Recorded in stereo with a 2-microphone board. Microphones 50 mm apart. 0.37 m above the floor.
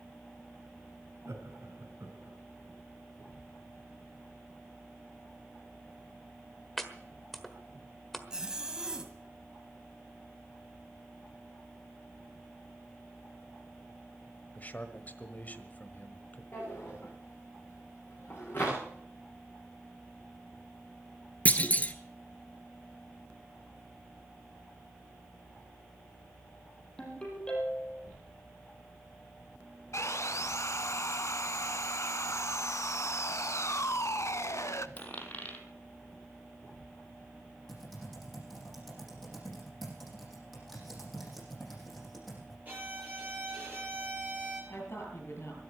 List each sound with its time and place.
1.2 s laughter: 70° right (ahead or behind), 4.5 m; by 2.4 s 65° right (ahead or behind), 5 m
6.8 s chopping: 5° left (ahead or behind), 1.4 m
8.3 s a zipper: 15° right (ahead or behind), 1.8 m
14.6 s a man speaking: 35° left (ahead or behind), 1.5 m
16.5 s a drawer: 40° left (ahead or behind), 8.5 m
21.4 s a clunk: 30° left (ahead or behind), 1.0 m
27.0 s a ringtone: 15° left (ahead or behind), 4.5 m
29.9 s sawing: 80° left, 0.6 m
35.0 s a dropped coin: 30° left (ahead or behind), 1.7 m
37.7 s typing on a keyboard: 5° left (ahead or behind), 7.5 m
42.6 s a violin: 35° right (ahead or behind), 9 m
44.7 s a woman speaking: 55° left (ahead or behind), 7.5 m